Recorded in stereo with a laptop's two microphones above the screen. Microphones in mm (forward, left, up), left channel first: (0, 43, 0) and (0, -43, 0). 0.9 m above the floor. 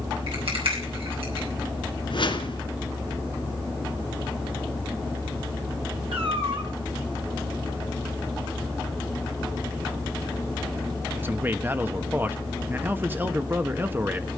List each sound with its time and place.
0.3 s a rattle: 85° right, 6.5 m
2.1 s a whoosh: 65° left (ahead or behind), 3 m
6.1 s a cat meowing: 85° right, 3 m
11.2 s a man speaking: 20° right (ahead or behind), 1.2 m